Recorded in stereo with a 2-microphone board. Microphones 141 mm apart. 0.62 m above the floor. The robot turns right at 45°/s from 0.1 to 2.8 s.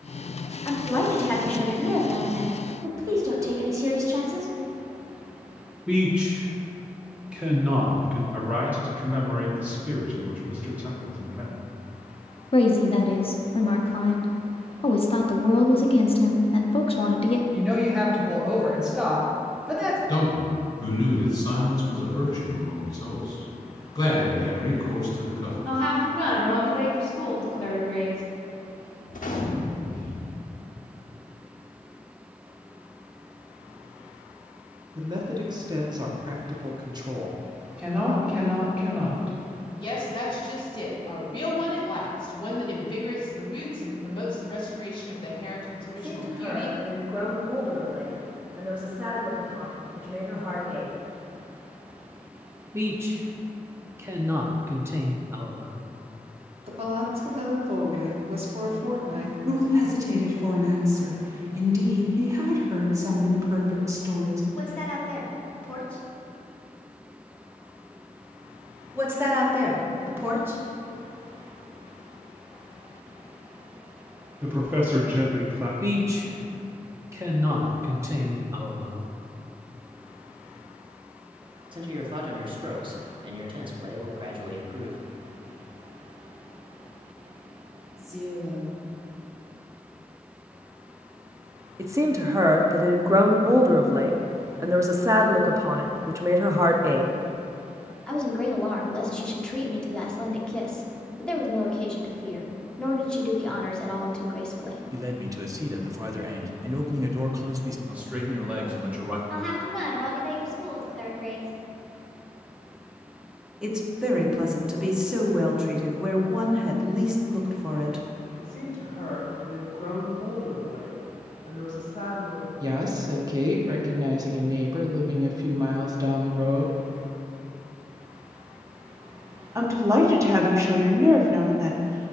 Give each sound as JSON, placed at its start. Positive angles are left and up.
{"t": 0.7, "sound": "a woman speaking", "azimuth_deg": 125, "distance_m": 1.2}
{"t": 5.9, "sound": "a man speaking", "side_deg": -5, "distance_m": 0.8}
{"t": 8.3, "sound": "a man speaking", "side_deg": -10, "distance_m": 1.5}
{"t": 12.5, "sound": "a woman speaking", "side_deg": 40, "distance_m": 0.7}
{"t": 17.5, "sound": "a woman speaking", "side_deg": -5, "distance_m": 1.7}
{"t": 20.1, "sound": "a man speaking", "side_deg": 25, "distance_m": 2.0}
{"t": 25.6, "sound": "a woman speaking", "side_deg": 15, "distance_m": 1.7}
{"t": 29.1, "sound": "a gunshot", "side_deg": 65, "distance_m": 0.8}
{"t": 35.0, "sound": "a man speaking", "side_deg": -30, "distance_m": 0.7}
{"t": 37.8, "sound": "a woman speaking", "side_deg": -5, "distance_m": 2.0}
{"t": 39.8, "sound": "a woman speaking", "side_deg": 35, "distance_m": 1.4}
{"t": 45.9, "sound": "a woman speaking", "side_deg": -10, "distance_m": 1.3}
{"t": 52.7, "sound": "a man speaking", "side_deg": -20, "distance_m": 0.5}
{"t": 56.7, "sound": "a woman speaking", "side_deg": -40, "distance_m": 1.3}
{"t": 59.5, "sound": "a woman speaking", "side_deg": -20, "distance_m": 1.2}
{"t": 64.5, "sound": "a woman speaking", "side_deg": 10, "distance_m": 1.5}
{"t": 69.0, "sound": "a woman speaking", "side_deg": -15, "distance_m": 1.1}
{"t": 74.4, "sound": "a man speaking", "side_deg": -15, "distance_m": 0.7}
{"t": 75.8, "sound": "a man speaking", "side_deg": -20, "distance_m": 0.9}
{"t": 81.7, "sound": "a man speaking", "side_deg": -35, "distance_m": 1.0}
{"t": 88.0, "sound": "a woman speaking", "side_deg": 0, "distance_m": 2.5}
{"t": 91.8, "sound": "a woman speaking", "side_deg": -20, "distance_m": 0.5}
{"t": 98.1, "sound": "a woman speaking", "side_deg": 5, "distance_m": 1.0}
{"t": 104.9, "sound": "a man speaking", "side_deg": -25, "distance_m": 0.6}
{"t": 107.9, "sound": "a man speaking", "side_deg": -10, "distance_m": 0.9}
{"t": 109.3, "sound": "a woman speaking", "side_deg": 5, "distance_m": 1.6}
{"t": 113.6, "sound": "a woman speaking", "side_deg": -5, "distance_m": 0.8}
{"t": 118.3, "sound": "a woman speaking", "side_deg": 50, "distance_m": 1.3}
{"t": 122.6, "sound": "a woman speaking", "side_deg": -25, "distance_m": 0.8}
{"t": 129.6, "sound": "a woman speaking", "side_deg": -20, "distance_m": 0.7}